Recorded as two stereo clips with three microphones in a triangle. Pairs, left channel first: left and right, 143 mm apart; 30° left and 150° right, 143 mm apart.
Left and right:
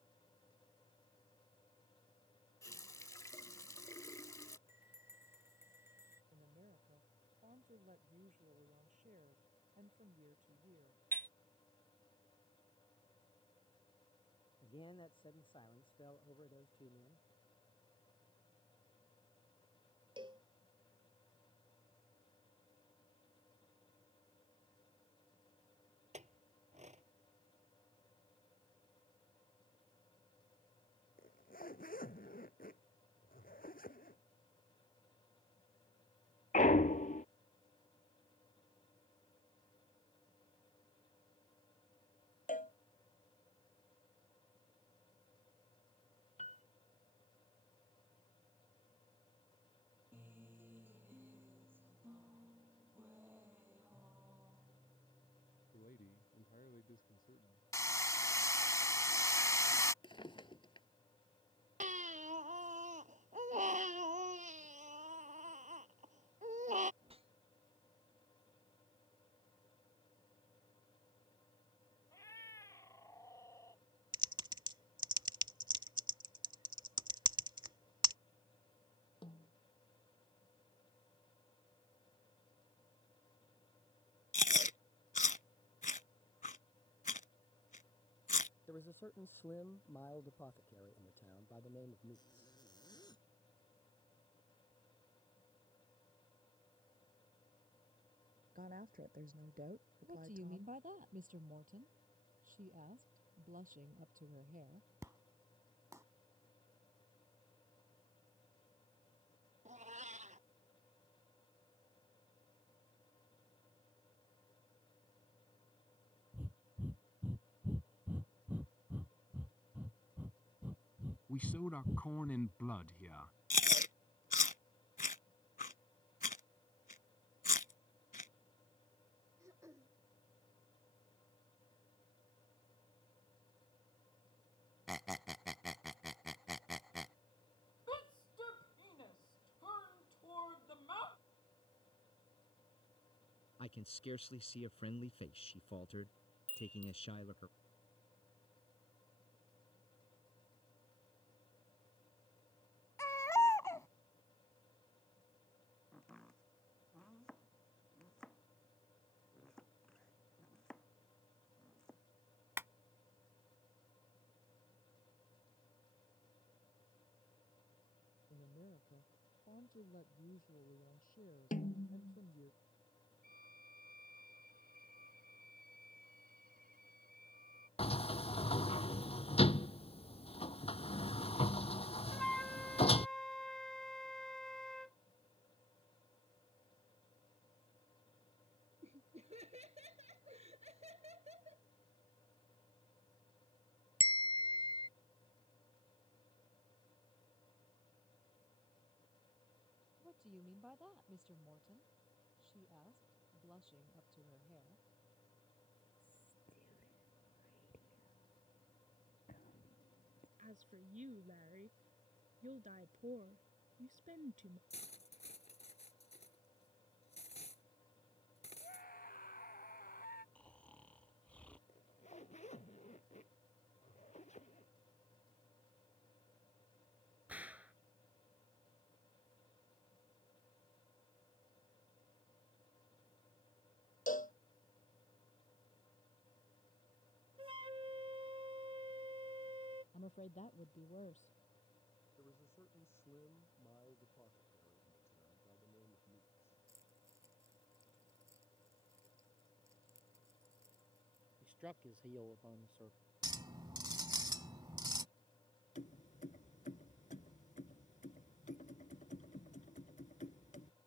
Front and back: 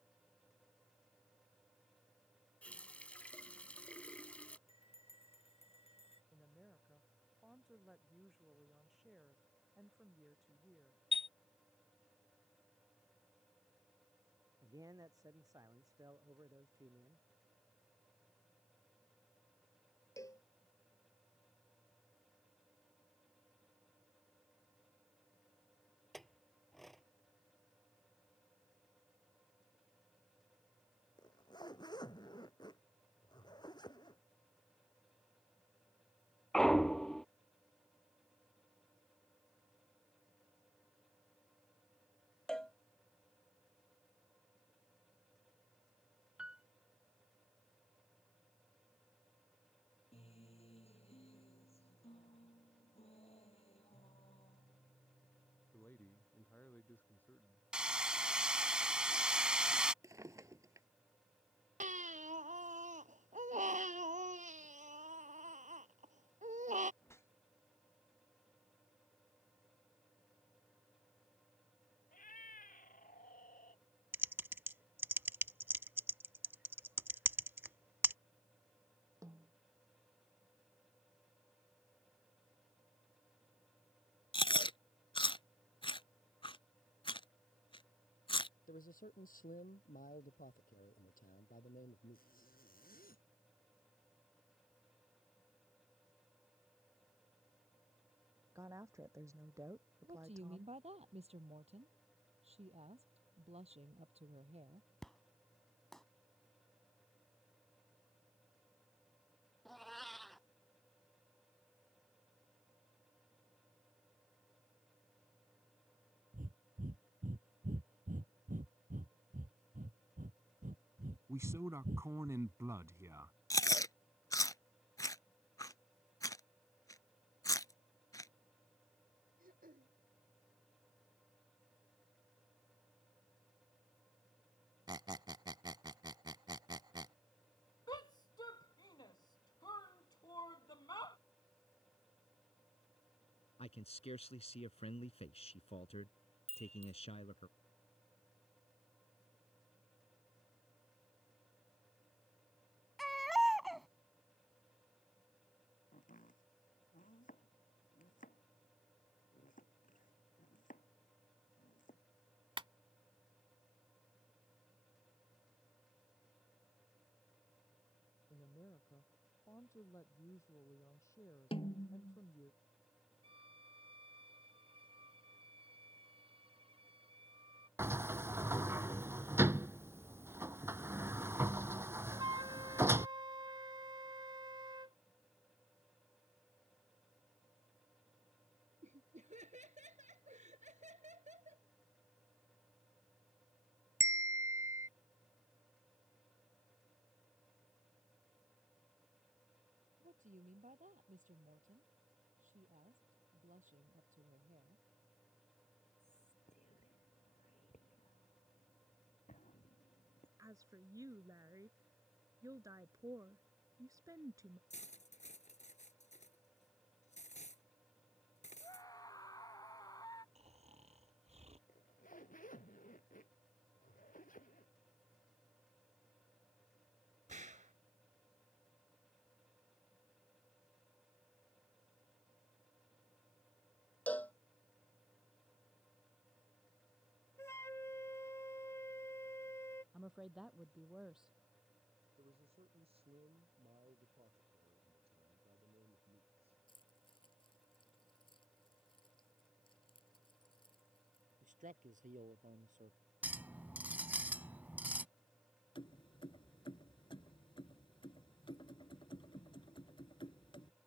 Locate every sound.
2.6 s a running tap: 95° left
4.7 s a bell: 15° right
6.3 s a woman speaking: 60° right
11.1 s a chime: 165° left
14.6 s a man speaking: 145° left
20.2 s a cowbell: 40° right
26.1 s a clink: 60° right
31.2 s a zipper: 90° left
36.5 s a clunk: 115° left
42.5 s a cowbell: 115° left
46.4 s a piano: 125° left
50.1 s a guitar: 15° right
55.7 s a man speaking: 105° left
57.7 s hammering: 130° left
60.0 s a drawer: 145° left
61.8 s a baby crying: 120° right
67.0 s a whoosh: 45° right
72.1 s a cat meowing: 25° left
74.1 s typing on a keyboard: 90° right
79.2 s a snare drum: 140° left
84.3 s chewing: 80° left
88.7 s a man speaking: 15° left
92.1 s a zipper: 30° left
98.5 s a woman speaking: 80° right
100.0 s a woman speaking: 110° right
105.0 s an explosion: 55° right
109.7 s a cat meowing: 60° right
116.3 s breathing: 170° right
121.3 s a man speaking: 160° left
123.5 s chewing: 95° left
129.4 s throat clearing: 160° right
134.9 s a squeak: straight behind
137.9 s a shout: 65° left
143.6 s a man speaking: 60° left
146.5 s a chime: 170° left
153.0 s a baby crying: 120° left
155.9 s chopping: 5° left
162.6 s a clap: 150° right
168.3 s a woman speaking: 100° left
171.5 s a snare drum: 75° left
173.2 s a violin: 100° right
177.8 s a sliding door: 135° left
182.1 s a flute: 175° left
188.8 s laughter: 125° right
194.0 s a bell: 140° left
200.0 s a woman speaking: 175° right
206.0 s whispering: 65° left
210.4 s a woman speaking: 85° right
214.7 s cutlery clinking: 55° left
218.6 s a scream: 95° left
220.3 s snoring: 170° left
221.7 s a zipper: 55° left
227.3 s a gunshot: 170° right
234.1 s a cowbell: 110° left
237.4 s a flute: 40° right
239.9 s a woman speaking: 125° left
242.2 s a man speaking: 165° left
246.7 s keys jangling: 25° right
251.4 s a man speaking: 170° right
253.2 s a clink: 85° right
255.8 s keys jangling: 80° left